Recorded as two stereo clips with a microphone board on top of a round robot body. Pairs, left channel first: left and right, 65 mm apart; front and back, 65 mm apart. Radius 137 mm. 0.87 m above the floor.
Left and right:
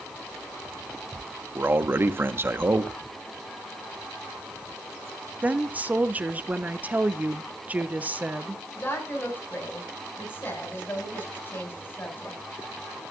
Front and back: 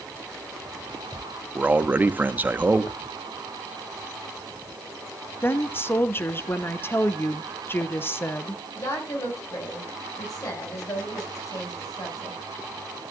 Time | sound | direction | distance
1.6 | a man speaking | 130° right | 1.2 m
5.4 | a woman speaking | 35° right | 1.2 m
8.8 | a woman speaking | 30° left | 6.5 m